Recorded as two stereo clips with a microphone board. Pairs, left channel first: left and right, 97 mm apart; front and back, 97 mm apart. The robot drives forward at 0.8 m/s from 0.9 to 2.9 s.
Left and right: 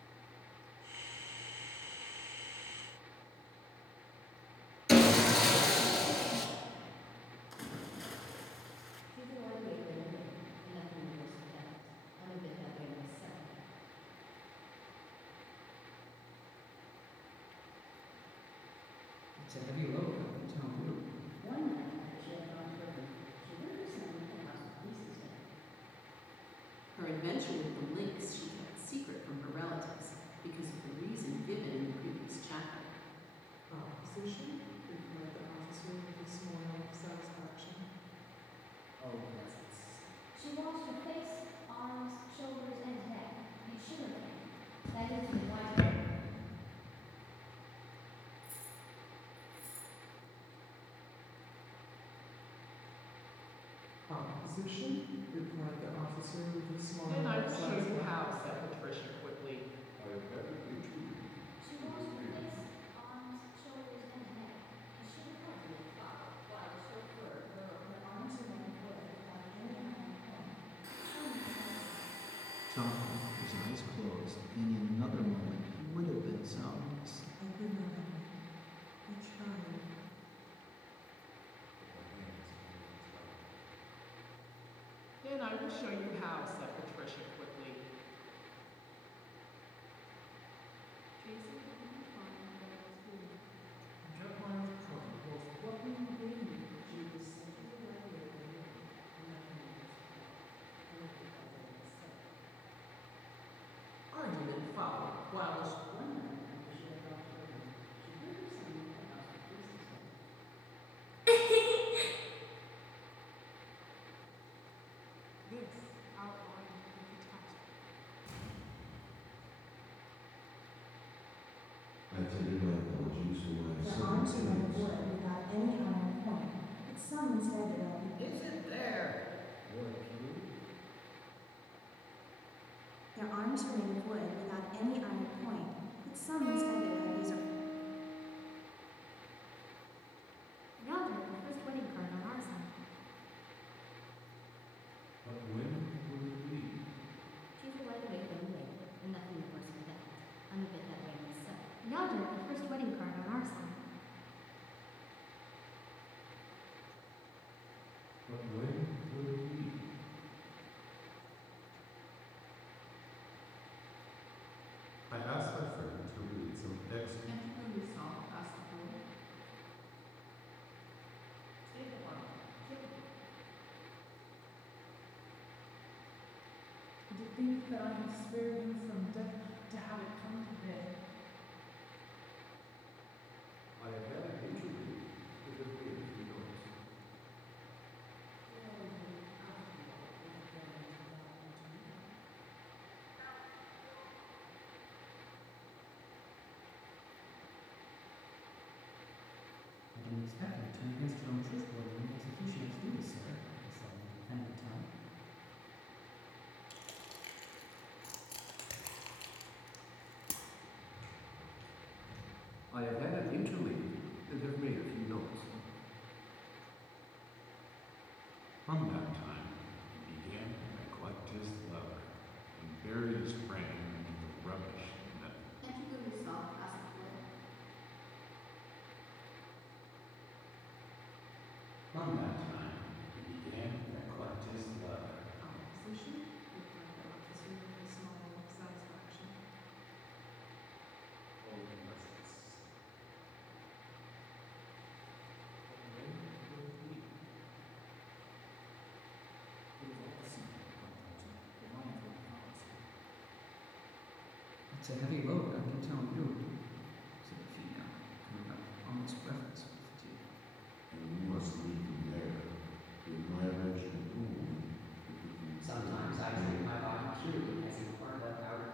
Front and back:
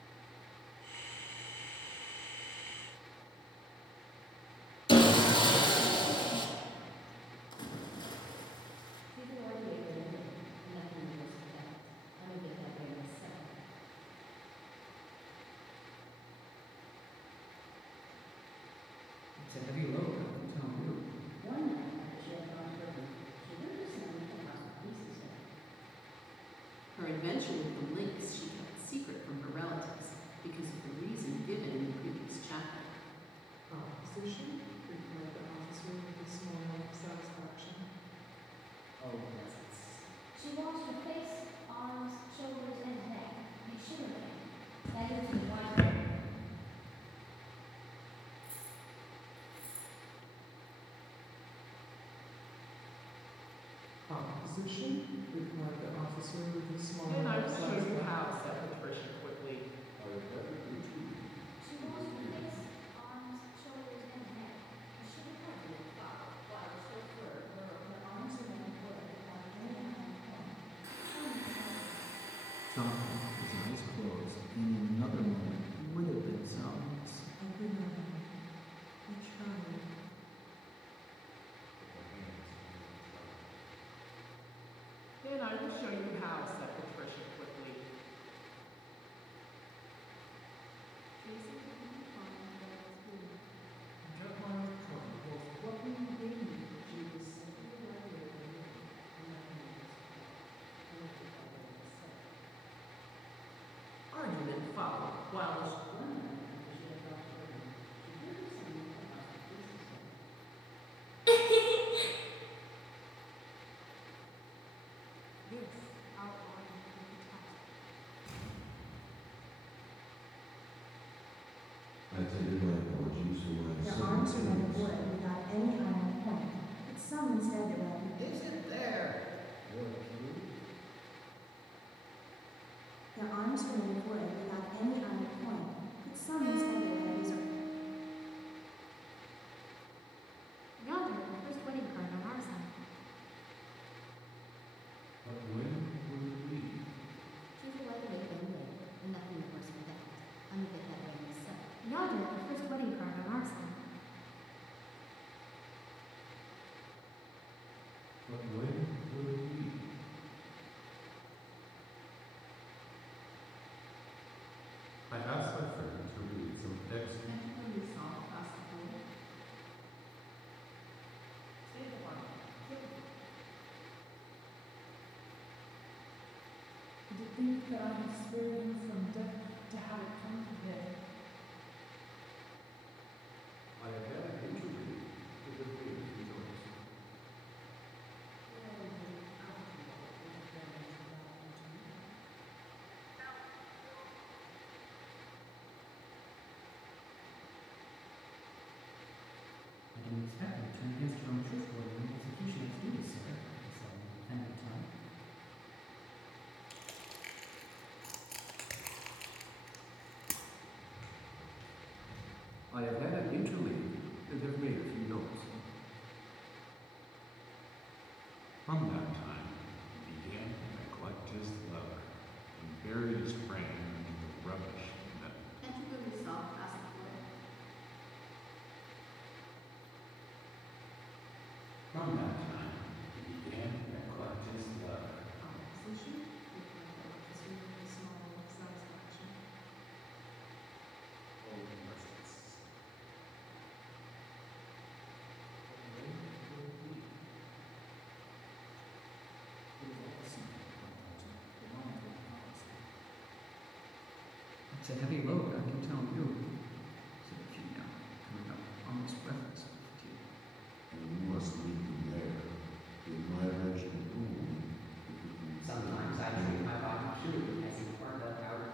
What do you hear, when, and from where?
4.9 s sawing: 5° left, 1.0 m
7.5 s a splash: straight ahead, 0.9 m
9.1 s a woman speaking: 170° left, 3 m
19.4 s a man speaking: 60° right, 2 m
21.4 s a woman speaking: 140° left, 3 m
27.0 s a woman speaking: 55° left, 1.3 m
33.7 s a woman speaking: 135° left, 2 m
39.0 s a man speaking: 50° right, 3 m
40.3 s a woman speaking: 155° left, 2.5 m
44.9 s a drawer: 55° left, 0.5 m
48.4 s keys jangling: straight ahead, 2 m
54.1 s a woman speaking: 160° right, 2.5 m
57.1 s a woman speaking: 30° right, 1.2 m
60.0 s a man speaking: 170° left, 2 m
61.6 s a woman speaking: 95° right, 3.5 m
65.4 s a woman speaking: 90° right, 2.5 m
67.9 s a woman speaking: 165° left, 3 m
70.8 s a blender: 135° right, 0.8 m
72.7 s a man speaking: 15° right, 1.1 m
77.4 s a woman speaking: 50° right, 1.8 m
81.8 s a man speaking: 70° right, 2.5 m
85.2 s a woman speaking: 5° left, 1.2 m
91.2 s a woman speaking: 160° right, 1.2 m
94.0 s a man speaking: 35° right, 1.8 m
95.6 s a woman speaking: 105° right, 3.5 m
97.5 s a woman speaking: 155° right, 2.5 m
104.1 s a woman speaking: 60° right, 1.5 m
105.8 s a woman speaking: 20° right, 2.5 m
111.3 s a giggle: 25° right, 1.1 m
115.5 s a woman speaking: 10° right, 1.1 m
118.3 s an explosion: 100° right, 1.7 m
122.1 s a man speaking: 145° right, 2 m
123.8 s a woman speaking: 100° right, 2 m
128.2 s a man speaking: 155° left, 1.5 m
133.2 s a woman speaking: straight ahead, 1.4 m
136.4 s a guitar: 165° right, 3.5 m
140.8 s a woman speaking: 115° right, 1.1 m
145.2 s a man speaking: 155° left, 3 m
147.6 s a woman speaking: 150° right, 1.3 m
151.8 s a woman speaking: 20° right, 1.1 m
158.3 s a man speaking: 175° left, 2.0 m
165.1 s a man speaking: 55° left, 1.6 m
167.3 s a woman speaking: 170° right, 1.2 m
171.7 s a man speaking: 105° right, 3.5 m
177.1 s a woman speaking: 170° left, 2 m
183.8 s a man speaking: 50° left, 1.6 m
188.4 s a woman speaking: 95° right, 2 m
193.2 s a man speaking: 110° left, 1.6 m
199.9 s a man speaking: 55° left, 1.6 m
206.7 s crushing: 85° left, 0.8 m
210.8 s footsteps: 100° right, 3.5 m; by 212.6 s 65° right, 3.5 m
212.7 s a man speaking: 140° left, 1.2 m
218.7 s a man speaking: 50° right, 1.1 m
225.6 s a woman speaking: 100° right, 2 m
231.9 s a man speaking: 65° right, 3 m
235.4 s a woman speaking: 15° right, 2.0 m
241.4 s a man speaking: 90° right, 2.5 m
245.7 s a man speaking: 170° left, 3 m
249.8 s a man speaking: 35° right, 1.5 m
254.7 s a man speaking: 110° right, 1.4 m
260.9 s a man speaking: 150° left, 1.8 m
265.6 s a man speaking: 70° right, 2.5 m